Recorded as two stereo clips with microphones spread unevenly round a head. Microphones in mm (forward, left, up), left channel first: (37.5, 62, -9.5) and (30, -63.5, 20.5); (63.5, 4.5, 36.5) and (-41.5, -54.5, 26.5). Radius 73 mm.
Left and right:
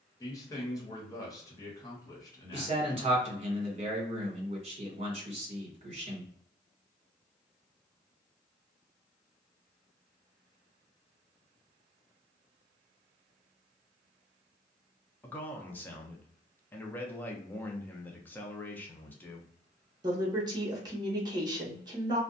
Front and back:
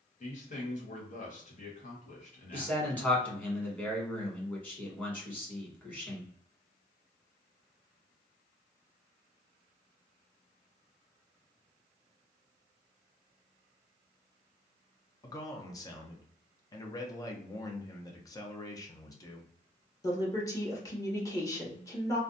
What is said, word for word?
These things were thus to be accomplished in She sat and Africa. talked to him in the very room in which she had once received Gershom. A gong sounded, and a red light warned him that acceleration was due. The liberty of communication cannot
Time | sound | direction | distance
0.2 | a man speaking | 40° left | 1.3 m
2.5 | a man speaking | 50° right | 1.4 m
15.2 | a man speaking | 65° left | 0.6 m
20.0 | a woman speaking | 30° right | 1.1 m